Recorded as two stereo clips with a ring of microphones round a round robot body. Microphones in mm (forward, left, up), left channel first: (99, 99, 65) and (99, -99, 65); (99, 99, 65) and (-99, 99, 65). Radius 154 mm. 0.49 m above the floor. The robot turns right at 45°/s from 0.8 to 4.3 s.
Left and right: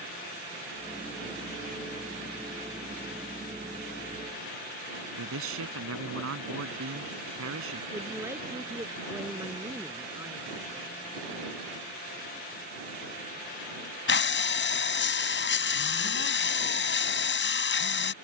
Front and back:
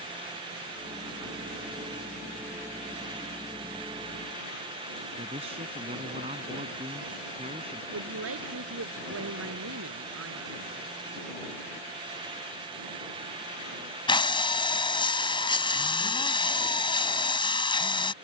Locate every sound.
5.2 s a man speaking: 110° right
7.9 s a man speaking: 170° right
14.1 s breathing: 65° left